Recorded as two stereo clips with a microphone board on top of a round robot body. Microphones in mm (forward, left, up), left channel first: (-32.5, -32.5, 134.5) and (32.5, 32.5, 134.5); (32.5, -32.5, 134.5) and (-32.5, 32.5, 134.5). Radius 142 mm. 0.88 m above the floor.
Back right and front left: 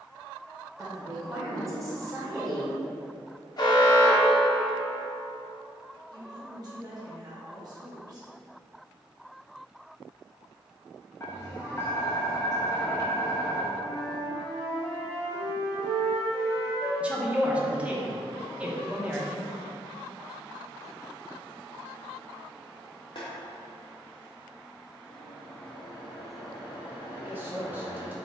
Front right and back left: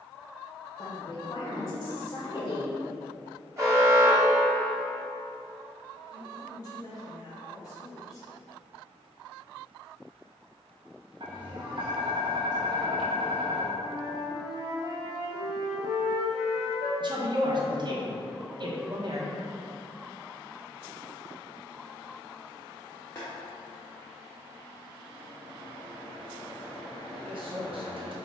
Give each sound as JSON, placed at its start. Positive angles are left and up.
{"t": 0.8, "sound": "a woman speaking", "azimuth_deg": -5, "distance_m": 1.3}
{"t": 3.6, "sound": "an alarm", "azimuth_deg": -175, "distance_m": 1.8}
{"t": 6.1, "sound": "a woman speaking", "azimuth_deg": 0, "distance_m": 1.8}
{"t": 11.2, "sound": "tapping", "azimuth_deg": 165, "distance_m": 0.8}
{"t": 13.8, "sound": "a flute", "azimuth_deg": -175, "distance_m": 0.5}
{"t": 17.0, "sound": "a woman speaking", "azimuth_deg": 120, "distance_m": 0.9}
{"t": 23.1, "sound": "boiling", "azimuth_deg": -105, "distance_m": 0.6}
{"t": 27.1, "sound": "a man speaking", "azimuth_deg": 115, "distance_m": 1.1}